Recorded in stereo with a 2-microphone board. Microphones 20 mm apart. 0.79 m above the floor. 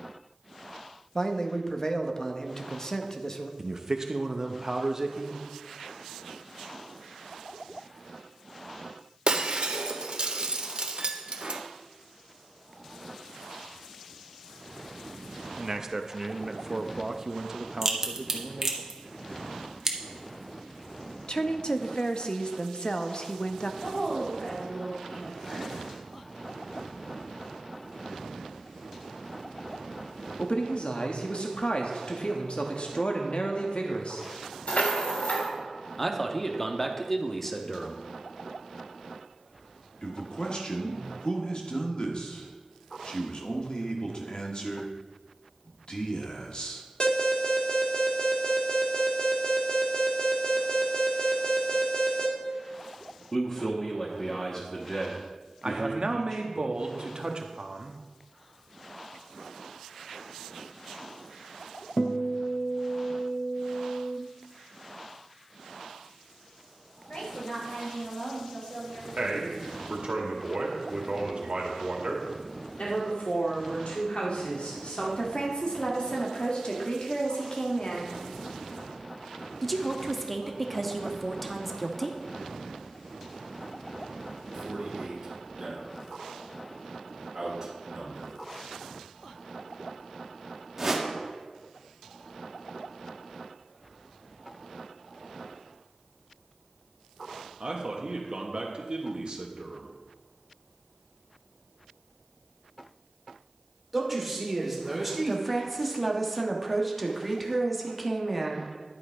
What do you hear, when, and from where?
1.1 s a man speaking: 35° left (ahead or behind), 0.8 m
3.6 s a man speaking: 20° right (ahead or behind), 0.8 m
9.3 s breaking glass: 50° right (ahead or behind), 0.8 m
15.6 s a man speaking: 15° right (ahead or behind), 0.5 m
17.8 s a crack: 15° right (ahead or behind), 1.2 m
21.3 s a woman speaking: 50° left (ahead or behind), 0.7 m
23.8 s a woman speaking: 20° left (ahead or behind), 4 m
30.4 s a man speaking: 65° left (ahead or behind), 0.9 m
34.7 s a rattle: 75° left (ahead or behind), 2.5 m
36.0 s a man speaking: 15° left (ahead or behind), 1.0 m
40.0 s a man speaking: 45° left (ahead or behind), 1.5 m
47.0 s an alarm: 55° left (ahead or behind), 1.8 m
53.3 s a man speaking: 25° left (ahead or behind), 1.2 m
55.6 s a man speaking: 45° right (ahead or behind), 0.9 m
62.0 s a guitar: 70° left (ahead or behind), 1.4 m
67.1 s a woman speaking: 75° left (ahead or behind), 3.5 m
69.2 s a man speaking: 60° right (ahead or behind), 1.9 m
72.8 s a woman speaking: 75° left (ahead or behind), 1.9 m
75.2 s a woman speaking: 55° left (ahead or behind), 1.7 m
79.6 s a woman speaking: 5° left (ahead or behind), 0.9 m
84.5 s a man speaking: 20° right (ahead or behind), 2.5 m
90.8 s a whoosh: 15° right (ahead or behind), 1.6 m
97.6 s a man speaking: 45° right (ahead or behind), 1.3 m
103.9 s a man speaking: 5° right (ahead or behind), 2.5 m
105.3 s a woman speaking: 5° left (ahead or behind), 1.3 m